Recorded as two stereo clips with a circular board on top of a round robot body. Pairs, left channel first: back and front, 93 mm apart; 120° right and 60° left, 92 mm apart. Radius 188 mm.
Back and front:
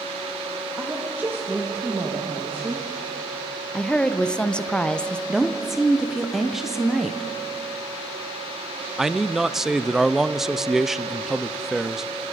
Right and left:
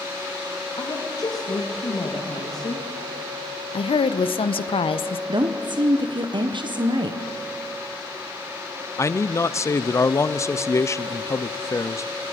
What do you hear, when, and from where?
0.8 s a woman speaking: 70° right, 1.8 m
3.7 s a woman speaking: 100° right, 0.9 m
5.3 s a woman speaking: 85° left, 1.1 m
9.0 s a man speaking: 85° right, 0.7 m